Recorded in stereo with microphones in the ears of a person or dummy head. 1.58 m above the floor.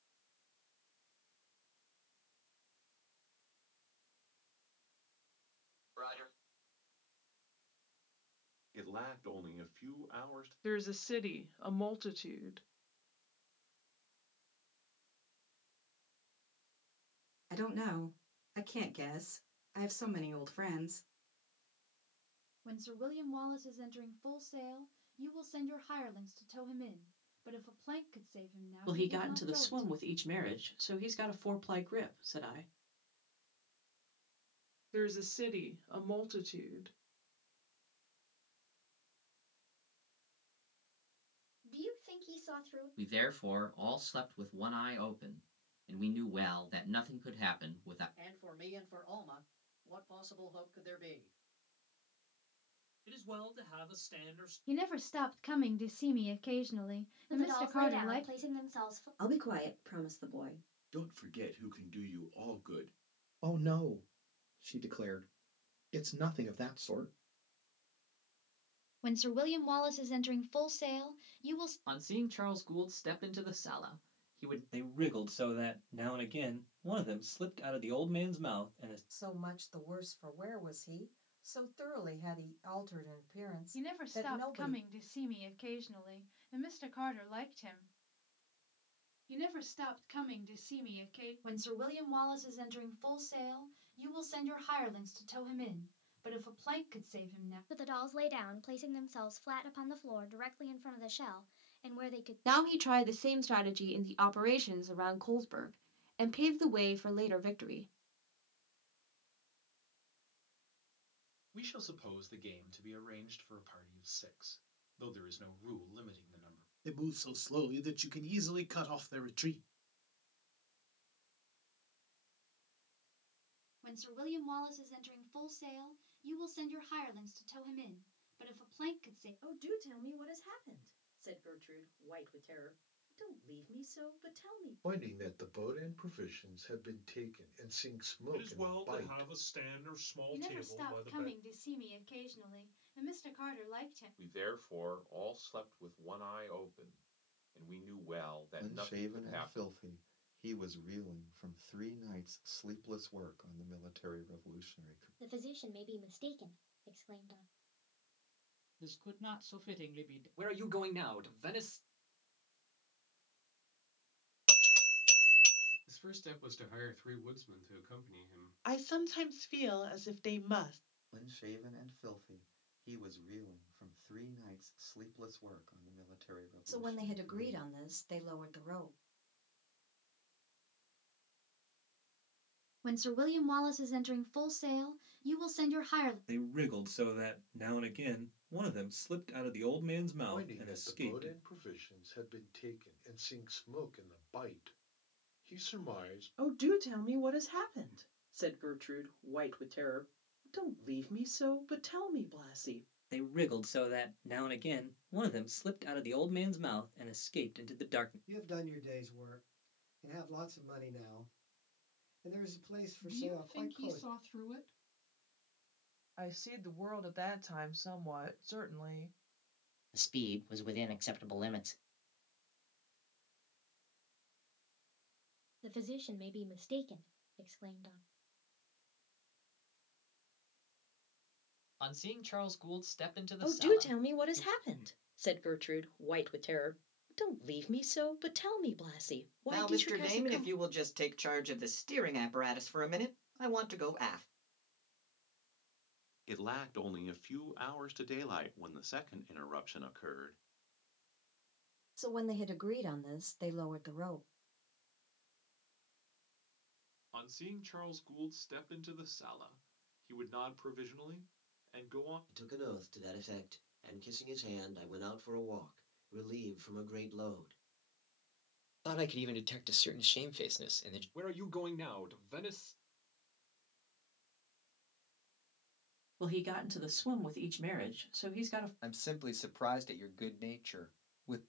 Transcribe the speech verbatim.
Roger. It lacked only a few hours. There is a city, a multitude. I don't know. I can't guess. I have so many old friends. When Sir William Wallace is entering full sail, you will send your hirelings to tow him in. But if a plank could save him now... Well, he, he got into the swim with each marriage, so he's got a four-ply grip, said I. There is a city, a multitude. Do you think he saw through? We therefore all slept with one eye open, and we knew well that nothing could happen without... And for me and for Alma, what possible hope could there be? It is well to have a stand or... He never stopped coming to see me occasionally, and Mister Carter liked... placing themselves... For... I'll be quiet, promised the boy. Don't forget who can do you all good. Oh, no, she declared. It's nothing of that sort. When Sir William Wallace is entering full sail, you will... On seeing Charles Gould step into the sala, he would... They wriggled so that, now and again, one of them slipped out of the old man's mouth and... A... So much the worse for wear was he, so thoroughly had he altered in appearance... He never stopped nobody... coming to see me occasionally, and Mister Carter liked him. He never stopped coming to see me occasionally... When Sir William Wallace is entering full sail, you will send your hirelings to tow him in. But if a plank could save him now... So the dolls lay down, placing themselves flat upon the floor directly in front of the shell, and where they could... Now he tried the same strategy in the operations around Colesburg, and paved the way for later victory. We shall suppose the game to be arranged for a party of six, though there is no rule limiting the number. They move so slowly that you can easily cut off their retreat. When Sir William Wallace is entering full sail, you will send your hirelings to tow him in. But if a plank could say... Oh, do tell me what has happened, said Gertrude, white with terror. Don't leave me so, but tell me. Finding that the boat and provisions had been taken and seeing smoke and bite... It is well to have a stand or small table by the bed. He never stopped coming to see me occasionally, and Mister Carter liked him. We therefore all slept with one eye open, and we knew well that nothing could happen. Unshaven and filthy, he was reeling from three nights' sleepless work on the military revolutionary... The physician may be mistaken, exclaimed Don. This could not so fittingly be... Where are you going now? To Venice? His first step was to hire three woodsmen to accompany him. I sometimes feel as if they must. Unshaven and filthy, he was reeling from three nights' sleepless work on the military revolution. So when they had agreed on this, they lowered the rope. When Sir William Wallace is entering full sail, you will send your hirelings... They wriggled so that, now and again, one of them slipped out of the old man's mouth Finding and escaped. The boat and provisions had been taken, and seeing smoke in the bight, he surmised... Oh, do tell me what has happened, said Gertrude, white with terror. Don't leave me so, but tell me, Blassie. They wriggled so that, now and again, one of them slipped out of the old man's mouth and escaped into the darkness. You have done your day's work, and have lots of money now. And there is a place for sale quite close. Do you think he saw through it? I seed the world at that time somewhat, certainly. The speed was within acceptable limits. The physician may be mistaken, exclaimed Don. On seeing Charles Gould step into the... Oh, sala, do tell me what has happened, said Gertrude, white with terror. Don't leave me so, but tell me, Blassie. Why now, Mister Damon, if you will just take charge of the steering apparatus for a minute, I want to go aft. It lacked only a few hours to daylight when the second interruption occurred. So when they had agreed on this, they lowered the rope. On seeing Charles Gould step into the sala, he would nod provisionally and go on. I took an oath to that effect, and kissing his hand, I went out for a walk, relieved from a great load. Thought I could even detect a certain shamefacedness in the... Where are you going now? To Venice? Well, he got into the swim with each marriage, so he's got a... I'm simply surprised at your good nature. With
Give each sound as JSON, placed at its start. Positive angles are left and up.
{"t": 6.0, "sound": "a man speaking", "side_deg": -65, "distance_m": 1.6}
{"t": 8.7, "sound": "a man speaking", "side_deg": -75, "distance_m": 1.1}
{"t": 10.6, "sound": "a woman speaking", "side_deg": -5, "distance_m": 0.6}
{"t": 17.5, "sound": "a woman speaking", "side_deg": -60, "distance_m": 1.6}
{"t": 22.6, "sound": "a woman speaking", "side_deg": -80, "distance_m": 1.1}
{"t": 28.9, "sound": "a woman speaking", "side_deg": -60, "distance_m": 0.8}
{"t": 34.9, "sound": "a woman speaking", "side_deg": -55, "distance_m": 1.0}
{"t": 41.6, "sound": "a woman speaking", "side_deg": -50, "distance_m": 1.3}
{"t": 43.0, "sound": "a man speaking", "side_deg": -55, "distance_m": 1.6}
{"t": 48.2, "sound": "a man speaking", "side_deg": -75, "distance_m": 1.3}
{"t": 53.1, "sound": "a man speaking", "side_deg": -80, "distance_m": 1.1}
{"t": 54.7, "sound": "a woman speaking", "side_deg": 5, "distance_m": 0.5}
{"t": 57.3, "sound": "a woman speaking", "side_deg": -70, "distance_m": 1.6}
{"t": 59.2, "sound": "a woman speaking", "side_deg": -80, "distance_m": 0.9}
{"t": 60.9, "sound": "a man speaking", "side_deg": -80, "distance_m": 0.7}
{"t": 63.4, "sound": "a man speaking", "side_deg": -45, "distance_m": 0.5}
{"t": 69.0, "sound": "a woman speaking", "side_deg": 40, "distance_m": 0.6}
{"t": 71.9, "sound": "a man speaking", "side_deg": -70, "distance_m": 0.6}
{"t": 74.7, "sound": "a man speaking", "side_deg": -30, "distance_m": 1.1}
{"t": 79.1, "sound": "a woman speaking", "side_deg": -25, "distance_m": 1.0}
{"t": 83.7, "sound": "a woman speaking", "side_deg": 0, "distance_m": 1.0}
{"t": 89.3, "sound": "a woman speaking", "side_deg": -55, "distance_m": 1.3}
{"t": 91.4, "sound": "a woman speaking", "side_deg": -65, "distance_m": 1.6}
{"t": 97.7, "sound": "a woman speaking", "side_deg": 70, "distance_m": 0.6}
{"t": 102.5, "sound": "a woman speaking", "side_deg": -85, "distance_m": 0.5}
{"t": 111.5, "sound": "a man speaking", "side_deg": -55, "distance_m": 1.3}
{"t": 116.8, "sound": "a man speaking", "side_deg": -85, "distance_m": 0.7}
{"t": 123.8, "sound": "a woman speaking", "side_deg": -50, "distance_m": 1.4}
{"t": 129.4, "sound": "a woman speaking", "side_deg": -65, "distance_m": 1.2}
{"t": 134.8, "sound": "a man speaking", "side_deg": -50, "distance_m": 1.0}
{"t": 138.3, "sound": "a man speaking", "side_deg": -70, "distance_m": 1.4}
{"t": 140.3, "sound": "a woman speaking", "side_deg": 40, "distance_m": 1.2}
{"t": 144.2, "sound": "a man speaking", "side_deg": -20, "distance_m": 0.9}
{"t": 148.6, "sound": "a man speaking", "side_deg": -50, "distance_m": 0.9}
{"t": 155.2, "sound": "a woman speaking", "side_deg": -30, "distance_m": 0.8}
{"t": 158.8, "sound": "a man speaking", "side_deg": -45, "distance_m": 1.1}
{"t": 160.4, "sound": "a man speaking", "side_deg": -40, "distance_m": 0.8}
{"t": 164.5, "sound": "a bell", "side_deg": -40, "distance_m": 1.0}
{"t": 165.9, "sound": "a man speaking", "side_deg": -60, "distance_m": 1.5}
{"t": 168.7, "sound": "a woman speaking", "side_deg": 55, "distance_m": 0.8}
{"t": 171.1, "sound": "a man speaking", "side_deg": -65, "distance_m": 1.4}
{"t": 176.7, "sound": "a woman speaking", "side_deg": -55, "distance_m": 1.1}
{"t": 182.8, "sound": "a woman speaking", "side_deg": -70, "distance_m": 1.0}
{"t": 186.3, "sound": "a man speaking", "side_deg": -45, "distance_m": 0.6}
{"t": 190.3, "sound": "a man speaking", "side_deg": 35, "distance_m": 0.9}
{"t": 196.4, "sound": "a woman speaking", "side_deg": -70, "distance_m": 1.2}
{"t": 203.1, "sound": "a man speaking", "side_deg": 50, "distance_m": 0.6}
{"t": 208.3, "sound": "a man speaking", "side_deg": -60, "distance_m": 1.5}
{"t": 213.0, "sound": "a woman speaking", "side_deg": 35, "distance_m": 1.3}
{"t": 216.2, "sound": "a woman speaking", "side_deg": -20, "distance_m": 0.7}
{"t": 219.9, "sound": "a man speaking", "side_deg": 50, "distance_m": 0.8}
{"t": 225.6, "sound": "a woman speaking", "side_deg": -30, "distance_m": 0.6}
{"t": 231.8, "sound": "a man speaking", "side_deg": 65, "distance_m": 1.0}
{"t": 233.4, "sound": "a woman speaking", "side_deg": 40, "distance_m": 0.6}
{"t": 239.5, "sound": "a man speaking", "side_deg": -50, "distance_m": 0.7}
{"t": 246.3, "sound": "a man speaking", "side_deg": 85, "distance_m": 0.7}
{"t": 252.0, "sound": "a woman speaking", "side_deg": -20, "distance_m": 0.7}
{"t": 257.1, "sound": "a man speaking", "side_deg": -70, "distance_m": 0.8}
{"t": 262.3, "sound": "a man speaking", "side_deg": -70, "distance_m": 1.1}
{"t": 268.9, "sound": "a man speaking", "side_deg": 30, "distance_m": 0.6}
{"t": 271.1, "sound": "a man speaking", "side_deg": -5, "distance_m": 0.5}
{"t": 276.2, "sound": "a woman speaking", "side_deg": -50, "distance_m": 0.8}
{"t": 278.8, "sound": "a man speaking", "side_deg": 15, "distance_m": 0.7}